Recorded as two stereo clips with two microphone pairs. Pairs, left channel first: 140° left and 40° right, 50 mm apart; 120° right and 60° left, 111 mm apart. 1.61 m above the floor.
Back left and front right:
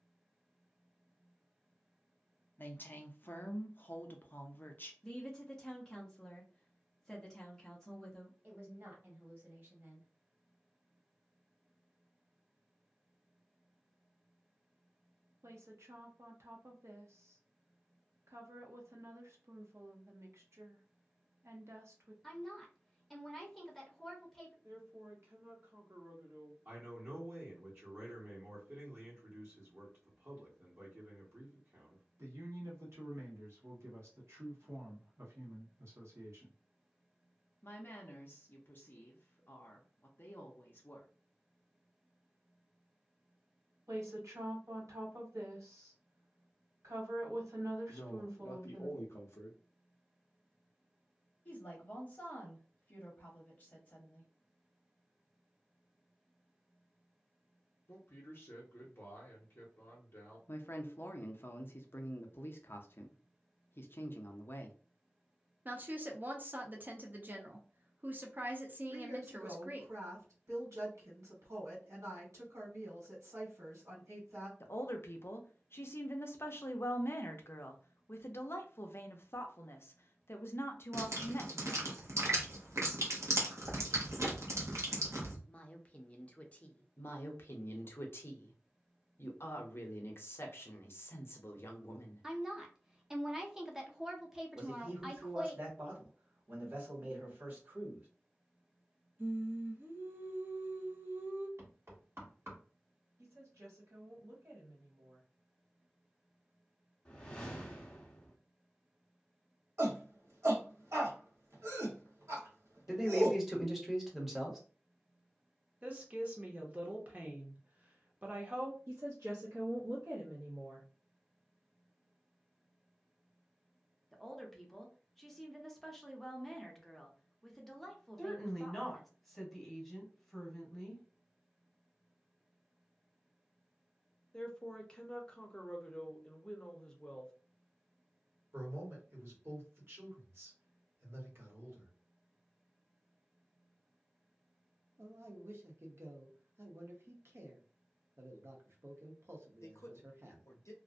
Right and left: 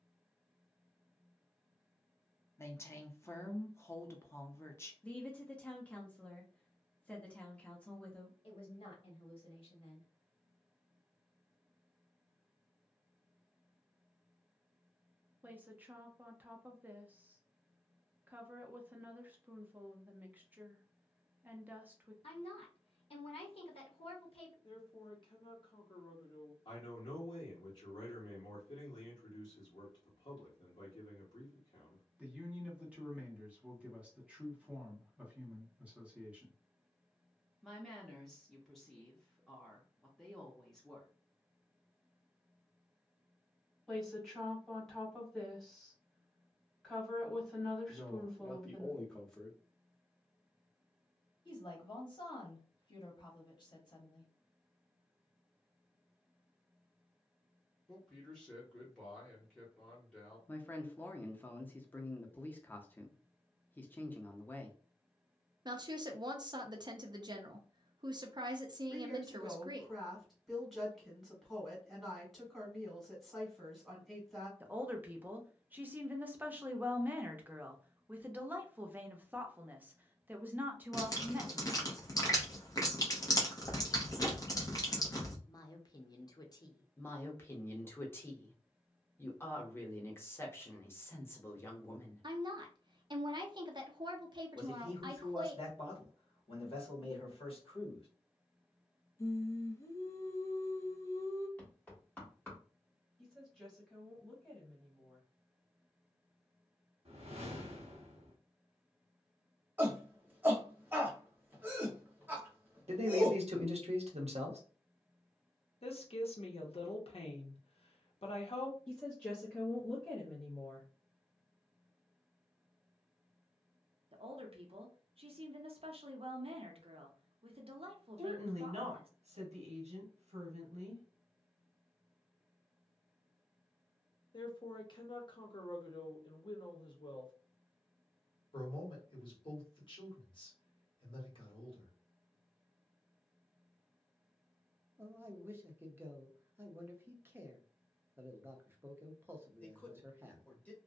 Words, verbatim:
Maintain firm hold upon virtue. Leave it to the town councillor, said the town council with a... It was not an hallucination then. Place a chop on top of this. Cover it with another spoonful of the mixture. And dust with... I'm not. And when I think of that horrible paper... Therefore I cannot conquer Ruggedo. I know no way in which a writer may more fittingly introduce his work to the public than by giving a brief account. The union of the two remainders will give us the true form of human association. My manners, you perceive, are what they always were. Place a chop on top of this. Cover it with another no, spoonful not of the them. Only comfort. He's like Von Sohn, Fyodor Pavlovich said suddenly. Well, Peter said goodbye and kept on down. My friend Florian phones he's bringing the police costume. He's changing on the way. Malchus at once sought the tent of the general, whose surprise at seeing Three him enter was great. Kraft, Bill Judkins, a poet, and I took our meals at Cypher's on eighth Avenue. The older people, she seemed an especially well-mannered girl, with a delightful vein of thoughtfulness that was not too often met in men. My opinion to a T. My opinion to a T. You are really an exceptionally sensible young woman. I'm not. And when I think of that horrible paper was tomorrow, I quite... Was it he who threw us that bottle when the vessel made her first cruise? Mm-hmm. He says Jessica won't look at him anymore. Did they leave these two industries to themselves? This gives me a little pain, but I hope... He says Jessica won't look at him anymore. The older people, she seemed an especially well-mannered girl, with a delightful vein of thoughtfulness. Certainly not, said the agent fervently. Therefore I cannot conquer Ruggedo and win all his wealth. For a moment it was both the children's, and then it got older. Oh, I wish I could go. I wonder if he'd care. The little doctor spoke impulsively and took her hat. Or dip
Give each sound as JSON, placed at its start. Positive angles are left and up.
{"t": 2.6, "sound": "a woman speaking", "azimuth_deg": 180, "distance_m": 0.5}
{"t": 5.0, "sound": "a woman speaking", "azimuth_deg": -175, "distance_m": 0.5}
{"t": 8.4, "sound": "a woman speaking", "azimuth_deg": -85, "distance_m": 1.4}
{"t": 15.4, "sound": "a woman speaking", "azimuth_deg": -15, "distance_m": 0.6}
{"t": 22.2, "sound": "a woman speaking", "azimuth_deg": -135, "distance_m": 0.7}
{"t": 24.6, "sound": "a man speaking", "azimuth_deg": -75, "distance_m": 0.9}
{"t": 26.6, "sound": "a man speaking", "azimuth_deg": -75, "distance_m": 1.1}
{"t": 32.2, "sound": "a man speaking", "azimuth_deg": -20, "distance_m": 1.2}
{"t": 37.6, "sound": "a woman speaking", "azimuth_deg": 150, "distance_m": 0.5}
{"t": 43.9, "sound": "a woman speaking", "azimuth_deg": -35, "distance_m": 1.5}
{"t": 47.9, "sound": "a man speaking", "azimuth_deg": 155, "distance_m": 0.6}
{"t": 51.5, "sound": "a woman speaking", "azimuth_deg": -165, "distance_m": 0.8}
{"t": 57.9, "sound": "a man speaking", "azimuth_deg": 155, "distance_m": 0.7}
{"t": 60.5, "sound": "a man speaking", "azimuth_deg": 170, "distance_m": 0.5}
{"t": 65.7, "sound": "a woman speaking", "azimuth_deg": 10, "distance_m": 0.5}
{"t": 68.9, "sound": "a woman speaking", "azimuth_deg": -30, "distance_m": 1.5}
{"t": 74.6, "sound": "a woman speaking", "azimuth_deg": 130, "distance_m": 0.5}
{"t": 80.9, "sound": "dripping", "azimuth_deg": -60, "distance_m": 0.6}
{"t": 85.5, "sound": "a woman speaking", "azimuth_deg": -165, "distance_m": 0.6}
{"t": 87.0, "sound": "a woman speaking", "azimuth_deg": 175, "distance_m": 0.7}
{"t": 92.2, "sound": "a woman speaking", "azimuth_deg": 40, "distance_m": 0.6}
{"t": 94.5, "sound": "a man speaking", "azimuth_deg": -95, "distance_m": 1.3}
{"t": 99.2, "sound": "singing", "azimuth_deg": -70, "distance_m": 0.5}
{"t": 101.6, "sound": "knocking", "azimuth_deg": -45, "distance_m": 1.2}
{"t": 103.2, "sound": "a woman speaking", "azimuth_deg": -35, "distance_m": 1.5}
{"t": 107.0, "sound": "a whoosh", "azimuth_deg": 75, "distance_m": 0.9}
{"t": 109.8, "sound": "a shout", "azimuth_deg": -15, "distance_m": 1.0}
{"t": 112.9, "sound": "a man speaking", "azimuth_deg": 50, "distance_m": 0.8}
{"t": 115.8, "sound": "a woman speaking", "azimuth_deg": -100, "distance_m": 0.8}
{"t": 118.9, "sound": "a woman speaking", "azimuth_deg": -45, "distance_m": 0.8}
{"t": 124.1, "sound": "a woman speaking", "azimuth_deg": 60, "distance_m": 0.6}
{"t": 128.2, "sound": "a woman speaking", "azimuth_deg": 55, "distance_m": 1.0}
{"t": 134.3, "sound": "a man speaking", "azimuth_deg": -155, "distance_m": 0.7}
{"t": 138.5, "sound": "a man speaking", "azimuth_deg": -75, "distance_m": 1.2}
{"t": 145.0, "sound": "a man speaking", "azimuth_deg": -10, "distance_m": 0.6}
{"t": 149.6, "sound": "a man speaking", "azimuth_deg": 165, "distance_m": 0.8}